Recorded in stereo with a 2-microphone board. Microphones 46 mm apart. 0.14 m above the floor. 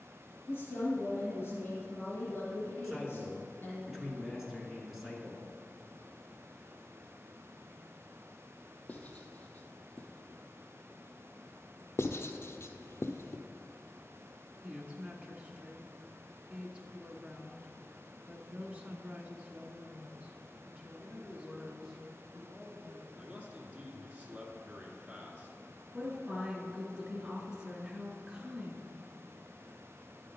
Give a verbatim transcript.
This young woman was named Molly Ludwig Hayes, Cycle and between master and disciple. The ends match are straight, aids feel round, but no sunrises yet mornings. Interlinear words, I must indeed have slept very fast. What a fine, good-looking officer, and how kind.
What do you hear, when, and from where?
0.5 s a woman speaking: 50° left (ahead or behind), 2.5 m
2.8 s a man speaking: 5° right (ahead or behind), 1.8 m
8.9 s writing: 30° left (ahead or behind), 1.1 m
12.0 s writing: 65° left (ahead or behind), 0.6 m
14.6 s a woman speaking: 30° right (ahead or behind), 1.1 m
21.0 s a man speaking: 15° right (ahead or behind), 1.7 m
23.1 s a man speaking: 30° right (ahead or behind), 2.0 m
25.9 s a woman speaking: 20° right (ahead or behind), 1.3 m